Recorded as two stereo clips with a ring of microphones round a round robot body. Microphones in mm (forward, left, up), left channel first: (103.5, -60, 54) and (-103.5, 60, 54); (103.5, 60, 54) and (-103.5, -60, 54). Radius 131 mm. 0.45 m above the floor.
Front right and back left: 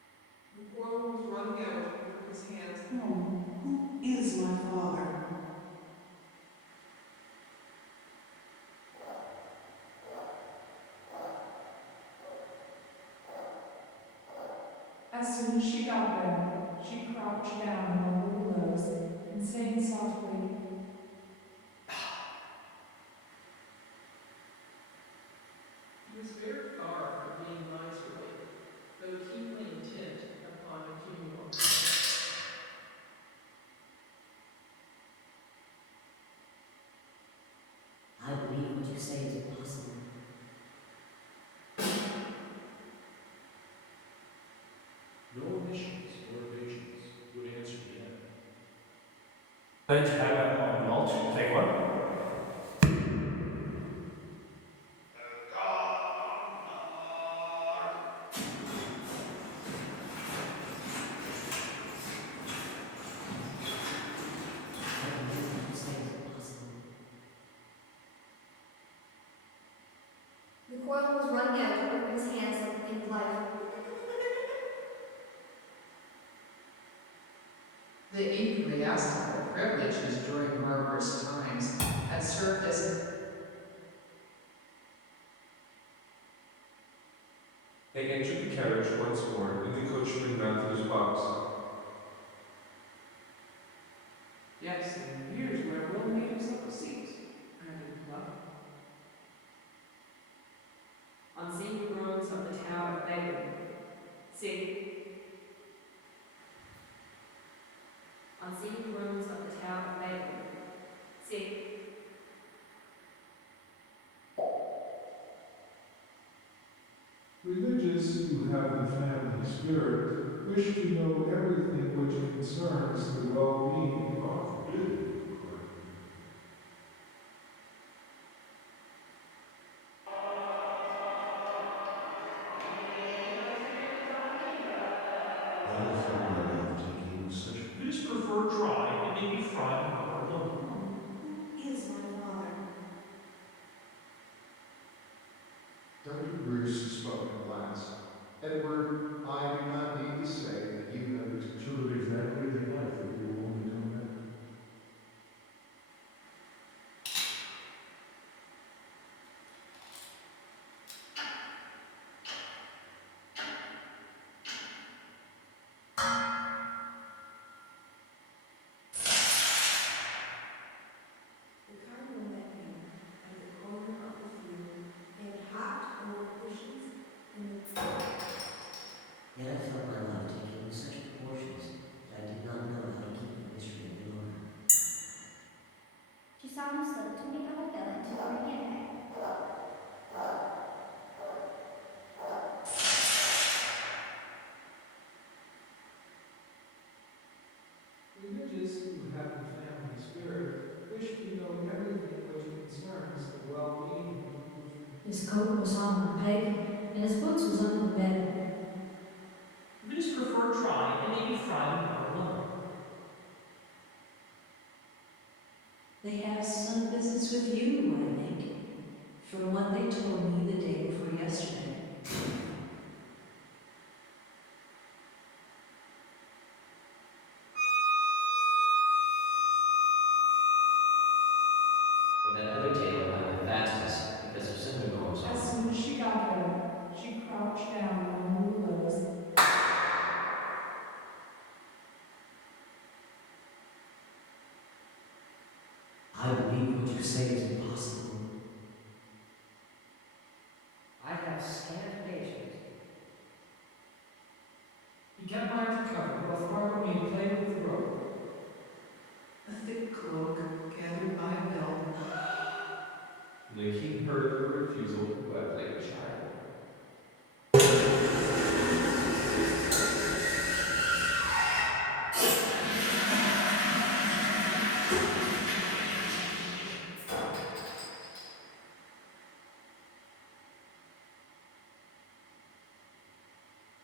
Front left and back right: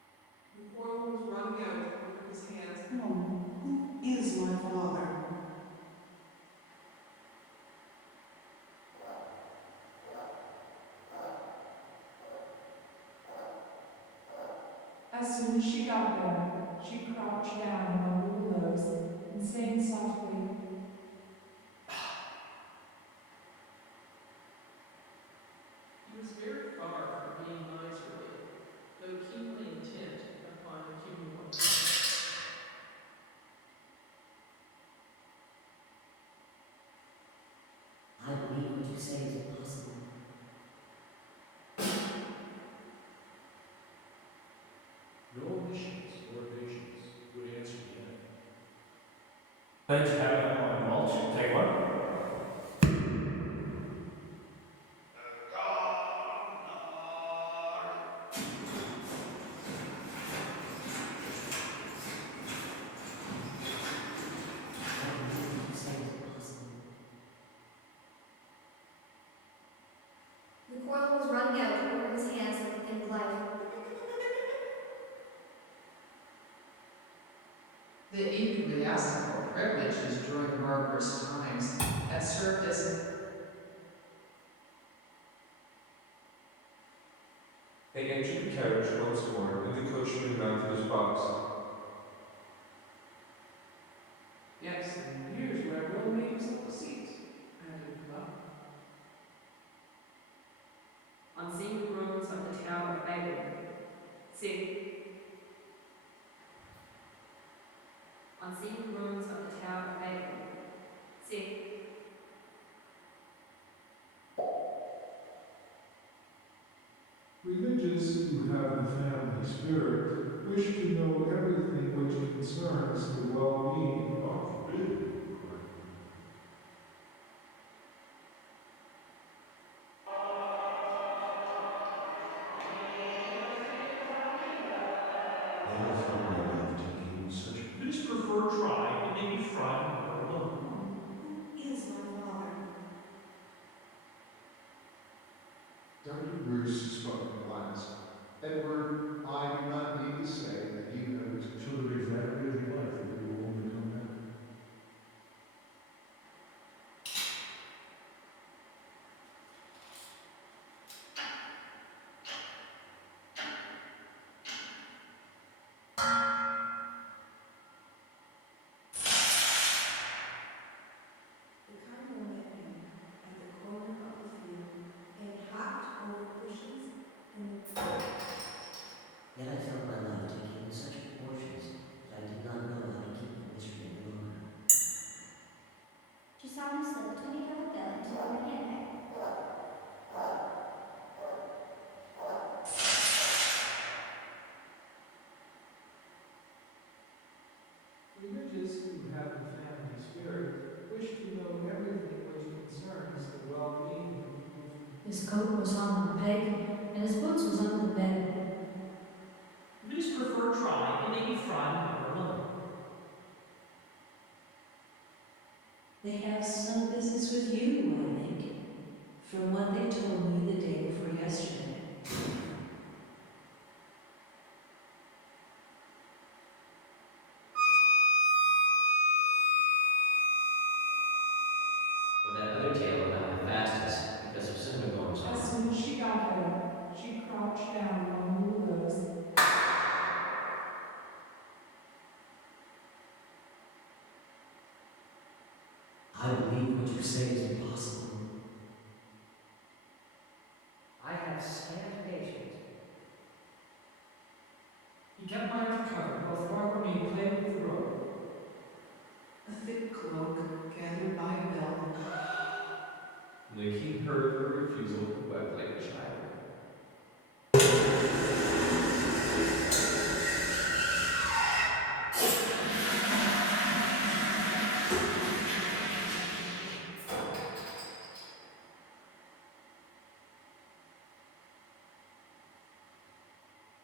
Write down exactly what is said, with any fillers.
The boy was running out with his hands. Oh, who is my father? As soon as she got there, she crouched down among the willows and saying softly, he was very far from being miserly, though keenly intent upon accumulating. I believe what you say is impossible. No omissions or evasions would answer the end. Let's have it on malt. Take one. The coil was running out over his hands like a thing of life. The ecclesiastical privileges during barbarous times had served as a... They entered the carriage once more, with the coachman mounting his box. Yes, and here's where Will made himself a seat, added Bluff. On seeing the ruins of the Tower of Babel, see, On seeing the ruins of the Tower of Babel, see, religious who have the family spirit wish to know everything which concerns the well-being of the baby. Doctor Bruce spoke at last. Edward, I do not need to say that you have children exactly as you like if you will only come back. The cardinal met him at the corner of the field and hopped over bushes in the field. Yet I felt my life taking such proportions that I did not know how to keep the mystery any longer. Ci sono stagioni da modella in giorni e me. Religious who have the family spirit wish to know everything which concerns the well-being of... His coat was on the peg, and his boots was under the bed. Please prefer try and maybe fry or alone. They have some business with you, I think, from what they told me the day before yesterday. With that other tale about the fastest because of something going on. As soon as she got there, she crouched down among the willows. I believe what you say is impossible. I have scant patience. He kept my undercover before when we played with the rope. A thick cloak gathered by a belt. Nikki heard her refusal to act like a child.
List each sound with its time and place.
0.5 s a woman speaking: 25° left, 1.9 m; by 2.8 s 15° right, 0.9 m
2.9 s a woman speaking: 80° left, 0.8 m
8.9 s a squeak: 25° left, 0.6 m
15.1 s a woman speaking: 100° right, 1.1 m
21.9 s breathing: 80° right, 0.7 m
26.1 s a woman speaking: 70° right, 1.2 m
31.5 s crushing: 60° left, 1.2 m
38.2 s a man speaking: 175° right, 1.5 m
41.8 s a snare drum: 15° left, 1.7 m
45.3 s a man speaking: 100° left, 0.9 m
49.9 s hammering: 140° left, 0.7 m
55.1 s singing: 90° right, 1.3 m
58.3 s a rattle: 15° left, 1.3 m
64.9 s a man speaking: 35° left, 1.9 m
70.7 s a woman speaking: 150° right, 0.9 m
73.6 s laughter: straight behind, 1.2 m
78.1 s a woman speaking: 80° left, 1.5 m
81.8 s a thud: 10° left, 1.4 m
87.9 s a man speaking: 105° left, 1.2 m
94.6 s a woman speaking: 115° left, 1.0 m
101.3 s a woman speaking: 140° right, 0.8 m
106.5 s whispering: 45° left, 1.3 m
108.4 s a woman speaking: 5° left, 1.5 m
114.4 s a pop: 15° right, 1.4 m
117.4 s a man speaking: 140° right, 1.2 m
124.2 s a man speaking: 70° left, 1.5 m
130.1 s singing: 5° right, 0.7 m
135.6 s a man speaking: 20° left, 1.9 m
137.7 s a man speaking: 55° left, 1.9 m
140.5 s a woman speaking: 80° left, 1.7 m
146.0 s a man speaking: 60° left, 1.2 m
151.6 s a man speaking: 10° right, 1.5 m
157.1 s a camera shutter: 35° right, 0.5 m
161.2 s ticking: 20° left, 1.4 m
166.0 s dishes clattering: 35° right, 0.9 m
168.9 s crumpling: 95° left, 0.9 m
171.7 s a woman speaking: 20° right, 1.2 m
177.7 s a clink: 75° right, 0.6 m
179.3 s a man speaking: 140° left, 0.8 m
184.7 s hammering: 95° right, 1.0 m
186.4 s a woman speaking: 45° left, 0.7 m
188.1 s a squeak: 100° left, 1.1 m
192.7 s crumpling: 95° right, 1.2 m
198.2 s a man speaking: 60° left, 1.2 m
205.0 s a woman speaking: 65° right, 1.3 m
209.8 s a man speaking: 30° left, 1.9 m
216.0 s a woman speaking: 160° right, 0.8 m
222.0 s a camera shutter: 60° right, 1.2 m
227.6 s a violin: 145° right, 0.8 m
232.2 s a man speaking: 140° right, 1.1 m
235.2 s a woman speaking: 135° right, 1.5 m
239.4 s a clap: 90° left, 1.7 m
246.1 s a man speaking: straight ahead, 1.7 m
251.0 s a man speaking: 100° left, 0.9 m
255.2 s a man speaking: 40° left, 1.7 m
259.5 s a woman speaking: 50° right, 1.2 m
261.9 s a gasp: 5° right, 1.6 m
263.5 s a man speaking: 115° left, 1.3 m
267.5 s a drill: 90° left, 0.6 m
272.1 s a toilet flushing: 105° left, 0.8 m
277.0 s a clink: 65° right, 1.6 m